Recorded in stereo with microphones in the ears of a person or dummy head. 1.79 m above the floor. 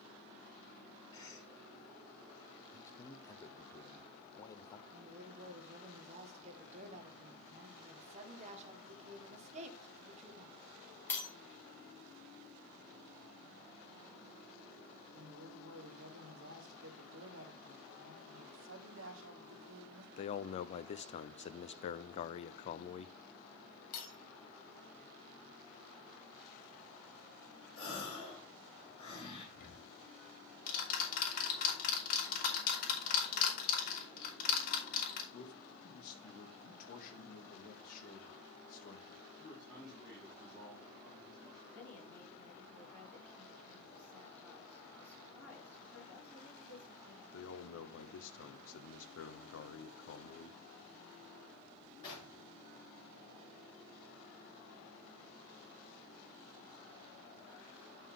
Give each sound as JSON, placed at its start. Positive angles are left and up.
{"t": 1.1, "sound": "a cough", "side_deg": 20, "distance_m": 5.5}
{"t": 2.7, "sound": "a man speaking", "side_deg": 20, "distance_m": 0.6}
{"t": 4.9, "sound": "a woman speaking", "side_deg": -40, "distance_m": 1.6}
{"t": 11.1, "sound": "breaking glass", "side_deg": 10, "distance_m": 3.5}
{"t": 15.1, "sound": "a woman speaking", "side_deg": -85, "distance_m": 2.5}
{"t": 20.2, "sound": "a man speaking", "side_deg": 40, "distance_m": 0.5}
{"t": 23.9, "sound": "breaking glass", "side_deg": 45, "distance_m": 5.0}
{"t": 27.8, "sound": "a gasp", "side_deg": 30, "distance_m": 3.5}
{"t": 29.6, "sound": "ticking", "side_deg": 50, "distance_m": 3.0}
{"t": 35.3, "sound": "a man speaking", "side_deg": 50, "distance_m": 2.5}
{"t": 39.3, "sound": "a man speaking", "side_deg": 15, "distance_m": 4.0}
{"t": 41.7, "sound": "a woman speaking", "side_deg": 10, "distance_m": 6.0}
{"t": 47.3, "sound": "a man speaking", "side_deg": 75, "distance_m": 0.9}
{"t": 52.0, "sound": "knocking", "side_deg": 30, "distance_m": 7.5}